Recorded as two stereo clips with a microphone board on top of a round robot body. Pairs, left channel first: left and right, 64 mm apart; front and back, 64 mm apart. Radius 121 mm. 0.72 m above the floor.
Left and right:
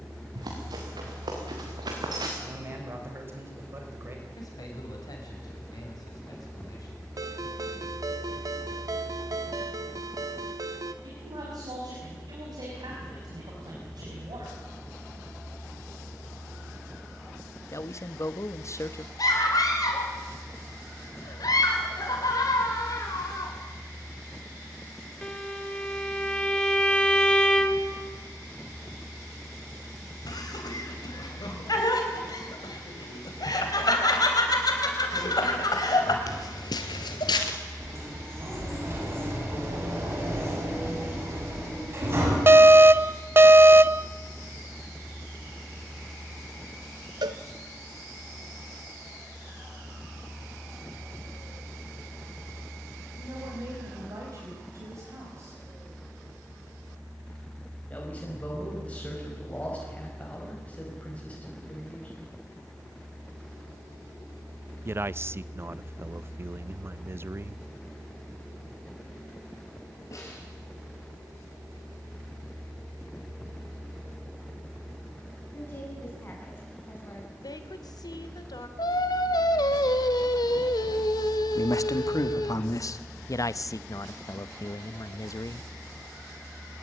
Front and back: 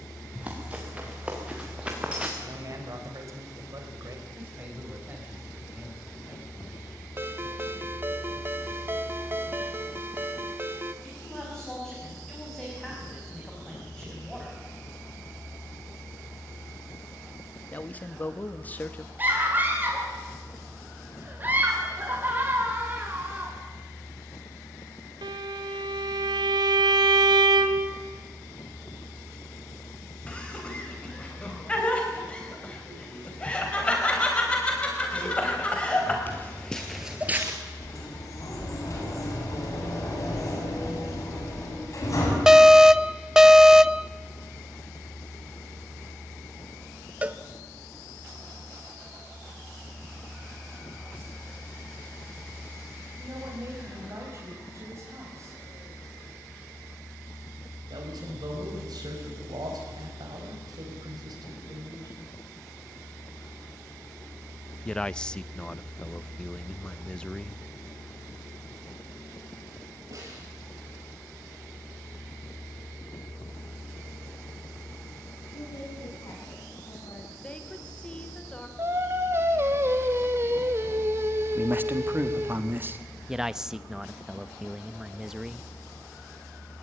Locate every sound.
0.3 s running footsteps: 110° right, 6 m; by 2.3 s 105° right, 4.5 m
2.4 s a man speaking: 145° right, 4.5 m
4.4 s a man speaking: 115° left, 6 m
7.2 s a ringtone: 120° right, 1.1 m
11.0 s a man speaking: 80° right, 5.5 m
17.7 s a man speaking: 60° left, 1.2 m
19.2 s a scream: 115° left, 4 m
25.2 s a violin: 170° left, 0.8 m
30.2 s laughter: 75° left, 4.5 m
36.3 s footsteps: 70° left, 1.2 m; by 37.5 s 120° left, 1.0 m
37.8 s a sliding door: 40° right, 7 m
42.5 s an alarm: 105° right, 0.7 m
47.2 s a cowbell: 110° right, 0.7 m
53.2 s a woman speaking: 135° right, 5 m
57.9 s a man speaking: 160° left, 5 m
64.8 s a man speaking: 70° right, 0.5 m
70.1 s a snare drum: 140° left, 5 m
75.5 s a woman speaking: 35° left, 7.5 m
77.4 s a woman speaking: 75° left, 2.5 m
78.8 s singing: 120° left, 1.0 m
81.5 s a man speaking: 120° left, 1.2 m
83.3 s a man speaking: 100° left, 0.7 m